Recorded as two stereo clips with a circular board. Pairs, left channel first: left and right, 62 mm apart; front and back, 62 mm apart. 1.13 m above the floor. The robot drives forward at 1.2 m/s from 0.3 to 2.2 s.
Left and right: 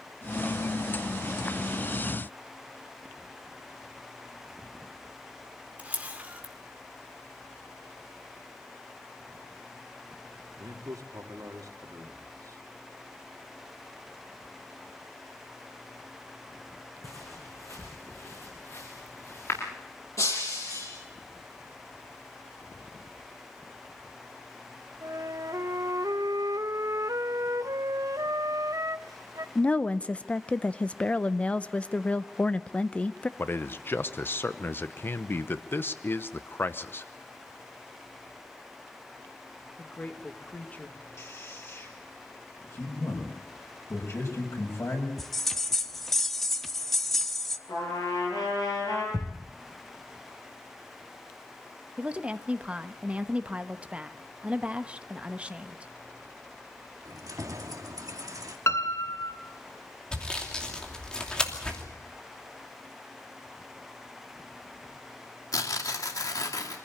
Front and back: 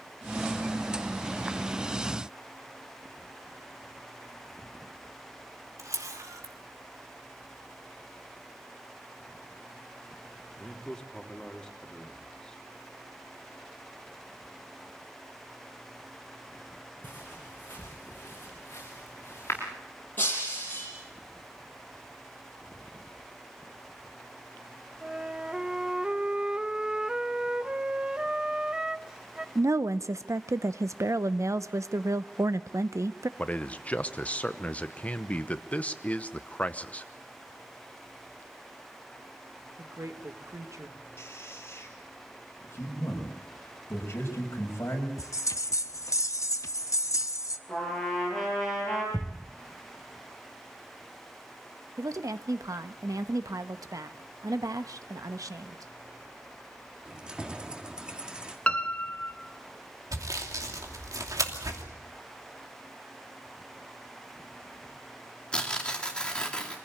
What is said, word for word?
Include Popularis today. No one suspected that his barrel of nails was the real Horn of Plenty. But it is just as certain as it can be that this is the crisis. The great big creature. But just you can find it. He looked at Anthony Pye, and Anthony Pye looked back, unabashed and unashamed.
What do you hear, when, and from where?
5.8 s a camera shutter: 160° right, 2.5 m
10.6 s a man speaking: 80° right, 2.5 m
17.0 s footsteps: 60° left, 5.5 m; by 19.6 s 50° left, 7.5 m
20.2 s breaking glass: 60° left, 9 m
25.0 s a flute: 105° right, 0.6 m
29.6 s a woman speaking: 155° left, 0.6 m
33.4 s a man speaking: 55° left, 0.9 m
39.8 s a woman speaking: 150° left, 1.5 m
41.2 s a man speaking: 50° left, 5.5 m
45.2 s a bell: straight ahead, 0.9 m
47.7 s a trumpet: 85° left, 9.5 m
49.1 s a thud: 110° right, 1.8 m
52.0 s a woman speaking: 165° right, 1.0 m
57.0 s keys jangling: 105° right, 1.4 m
58.7 s a piano: 65° left, 2.0 m
60.1 s sawing: 165° left, 2.5 m
65.5 s tearing paper: 75° left, 2.5 m